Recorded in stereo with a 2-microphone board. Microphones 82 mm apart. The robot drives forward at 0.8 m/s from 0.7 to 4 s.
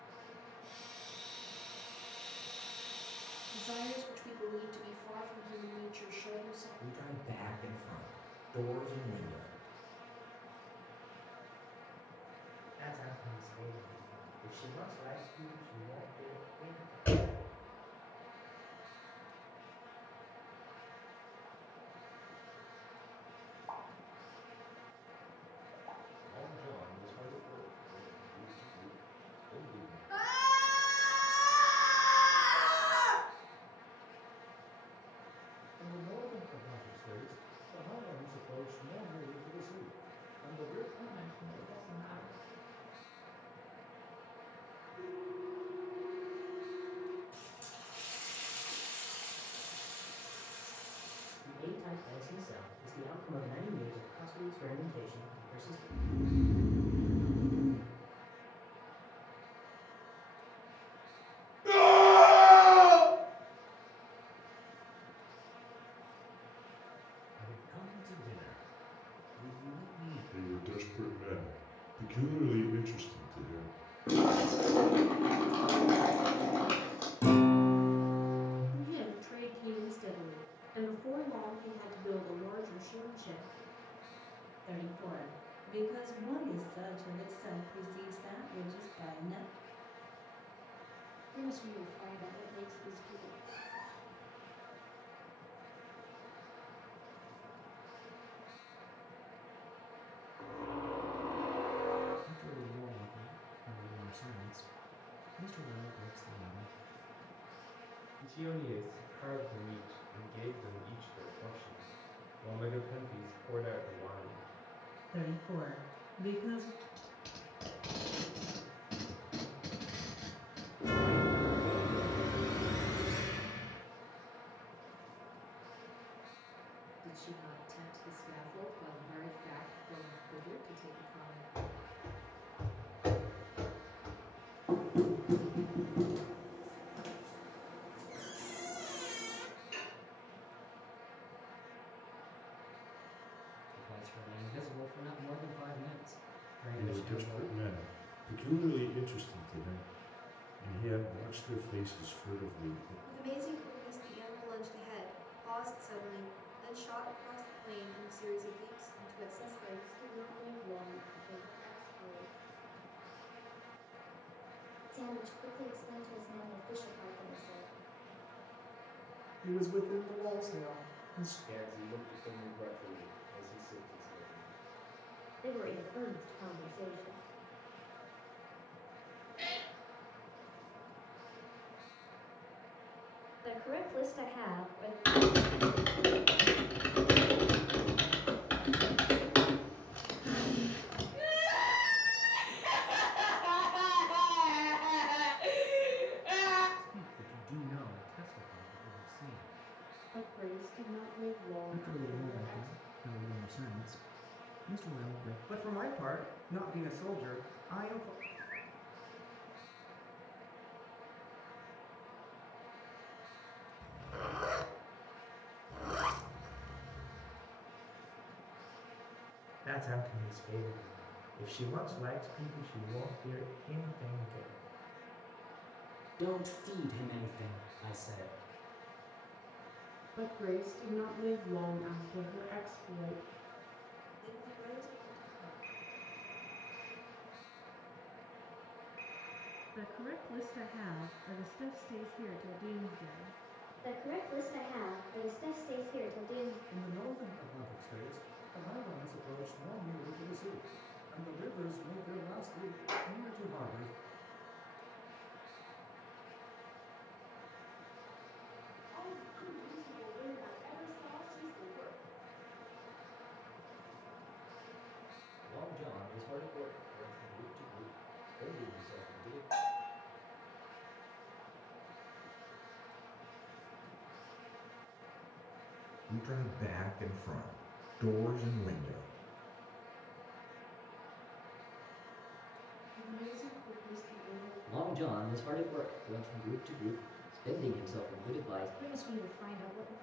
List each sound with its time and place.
3.5 s a woman speaking: 15° right (ahead or behind), 1.9 m; by 6.7 s 10° right (ahead or behind), 2 m
6.8 s a man speaking: 35° left (ahead or behind), 2.5 m
12.8 s a man speaking: 30° left (ahead or behind), 2.5 m
17.1 s a door slam: 25° left (ahead or behind), 1.1 m
23.7 s a pop: 20° right (ahead or behind), 1.1 m
26.3 s a man speaking: centre (ahead or behind), 2.5 m
30.1 s a shout: 40° left (ahead or behind), 1.6 m
35.8 s a man speaking: 10° left (ahead or behind), 1.6 m
40.9 s a woman speaking: 15° right (ahead or behind), 1.4 m
45.0 s a ringtone: 35° left (ahead or behind), 1.3 m
47.3 s a running tap: 20° left (ahead or behind), 1.6 m
51.4 s a man speaking: 15° left (ahead or behind), 2.5 m
55.9 s snoring: 35° left (ahead or behind), 0.7 m
61.6 s a scream: 30° left (ahead or behind), 2.5 m
67.4 s a man speaking: 20° left (ahead or behind), 1.5 m
70.3 s a man speaking: 15° right (ahead or behind), 2 m
74.1 s a splash: 20° left (ahead or behind), 1.8 m
77.2 s a guitar: 30° left (ahead or behind), 0.8 m
78.7 s a woman speaking: 40° left (ahead or behind), 1.5 m
84.7 s a woman speaking: 10° right (ahead or behind), 1.8 m
91.3 s a woman speaking: centre (ahead or behind), 2 m
93.4 s a cat meowing: 65° left (ahead or behind), 2 m
100.4 s a squeak: 45° left (ahead or behind), 1.0 m
102.3 s a man speaking: 15° left (ahead or behind), 1.0 m
108.2 s a man speaking: 15° left (ahead or behind), 1.9 m
115.1 s a woman speaking: 25° left (ahead or behind), 1.1 m
116.8 s tape being pulled: 10° right (ahead or behind), 2.5 m
120.8 s a chime: 50° left (ahead or behind), 1.3 m
127.0 s a woman speaking: 20° right (ahead or behind), 1.7 m
131.6 s running footsteps: 35° left (ahead or behind), 1.1 m; by 134.6 s 15° left (ahead or behind), 2.5 m
134.7 s knocking: 5° right (ahead or behind), 2 m
139.7 s dishes clattering: 10° left (ahead or behind), 1.6 m
143.8 s a man speaking: 5° right (ahead or behind), 1.8 m
146.8 s a man speaking: 25° left (ahead or behind), 1.1 m
153.1 s a woman speaking: 10° right (ahead or behind), 1.3 m
159.4 s a woman speaking: 20° left (ahead or behind), 1.7 m
164.9 s a woman speaking: 10° left (ahead or behind), 1.6 m
169.4 s a woman speaking: 25° left (ahead or behind), 1.1 m
171.5 s a man speaking: 25° left (ahead or behind), 2.5 m
175.4 s a woman speaking: 25° left (ahead or behind), 1.9 m
179.4 s a cat meowing: 5° right (ahead or behind), 1.1 m
183.4 s a woman speaking: 5° left (ahead or behind), 1.1 m
185.1 s typing on a keyboard: 15° left (ahead or behind), 0.7 m
191.1 s crying: 10° right (ahead or behind), 1.4 m
196.8 s a man speaking: 10° right (ahead or behind), 1.2 m
200.1 s a woman speaking: 20° left (ahead or behind), 1.6 m
201.7 s a man speaking: 10° right (ahead or behind), 1.2 m
205.5 s a man speaking: 20° left (ahead or behind), 1.1 m
208.2 s a bird: 10° left (ahead or behind), 0.8 m
213.8 s a zipper: 10° right (ahead or behind), 0.5 m
219.7 s a man speaking: 15° right (ahead or behind), 1.8 m
226.2 s a man speaking: 45° left (ahead or behind), 1.5 m
230.2 s a woman speaking: 15° right (ahead or behind), 1.3 m
234.2 s a woman speaking: 5° left (ahead or behind), 1.2 m
235.6 s a phone ringing: 40° left (ahead or behind), 1.8 m
239.8 s a woman speaking: 10° right (ahead or behind), 1.1 m
243.8 s a woman speaking: 25° left (ahead or behind), 2.5 m
246.7 s a man speaking: 20° left (ahead or behind), 1.3 m
252.9 s a clap: 55° left (ahead or behind), 2.5 m
258.7 s a woman speaking: centre (ahead or behind), 2.5 m
265.5 s a man speaking: 10° left (ahead or behind), 2 m
269.5 s a bell: 40° left (ahead or behind), 2.5 m
276.1 s a man speaking: 25° left (ahead or behind), 1.7 m
282.9 s a woman speaking: 5° left (ahead or behind), 1.7 m
284.7 s a man speaking: 10° right (ahead or behind), 1.9 m
288.8 s a woman speaking: 15° right (ahead or behind), 1.3 m